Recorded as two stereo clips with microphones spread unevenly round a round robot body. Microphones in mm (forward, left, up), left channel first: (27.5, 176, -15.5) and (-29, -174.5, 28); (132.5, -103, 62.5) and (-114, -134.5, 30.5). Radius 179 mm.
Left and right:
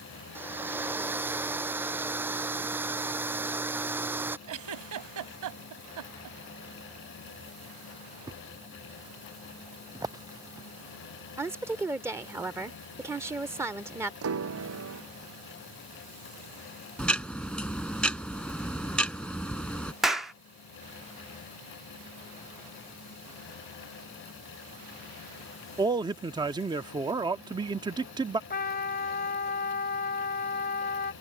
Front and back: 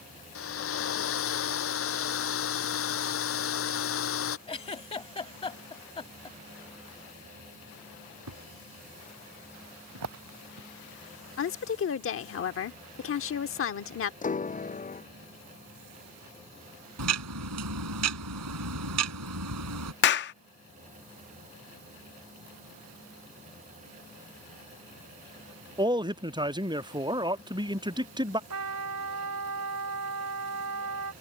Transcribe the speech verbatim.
On this particular day, however, the cashier was silent and apt. All hypnotizing, therefore, ought to be interdicted by...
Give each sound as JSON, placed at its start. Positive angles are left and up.
{"t": 0.3, "sound": "a hair dryer", "azimuth_deg": -15}
{"t": 4.5, "sound": "a giggle", "azimuth_deg": -60}
{"t": 8.3, "sound": "a thud", "azimuth_deg": 180}
{"t": 11.4, "sound": "a woman speaking", "azimuth_deg": -15}
{"t": 14.2, "sound": "a piano", "azimuth_deg": -50}
{"t": 17.0, "sound": "ticking", "azimuth_deg": 170}
{"t": 20.0, "sound": "a clap", "azimuth_deg": 0}
{"t": 25.8, "sound": "a man speaking", "azimuth_deg": -175}
{"t": 28.5, "sound": "a trumpet", "azimuth_deg": 145}